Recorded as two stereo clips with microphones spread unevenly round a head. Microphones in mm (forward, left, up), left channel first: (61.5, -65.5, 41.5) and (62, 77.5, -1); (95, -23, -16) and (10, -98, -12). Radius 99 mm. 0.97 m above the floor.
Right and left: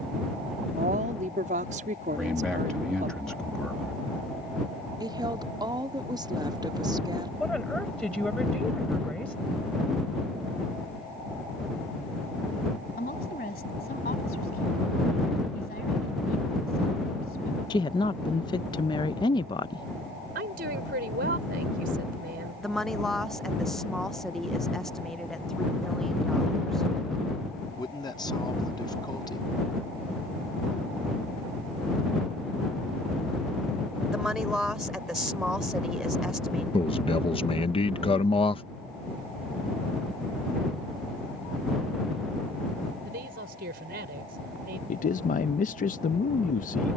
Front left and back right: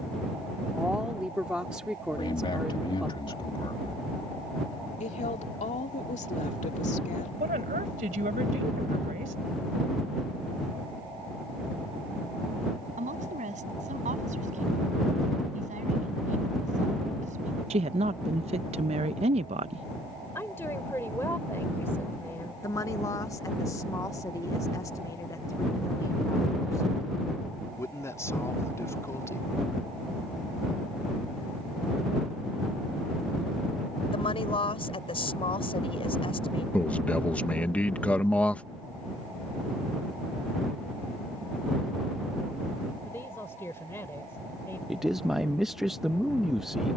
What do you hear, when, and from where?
0.8 s a woman speaking: 135° left
2.1 s a man speaking: straight ahead
5.0 s a woman speaking: 30° left
7.4 s a woman speaking: 175° right
13.0 s a woman speaking: 140° right
17.7 s a woman speaking: 160° right
20.4 s a woman speaking: 120° left
22.6 s a woman speaking: 25° left
27.8 s a man speaking: 25° right
34.1 s a woman speaking: 5° left
36.7 s a man speaking: 35° right
43.0 s a man speaking: 120° left
44.9 s a man speaking: 50° right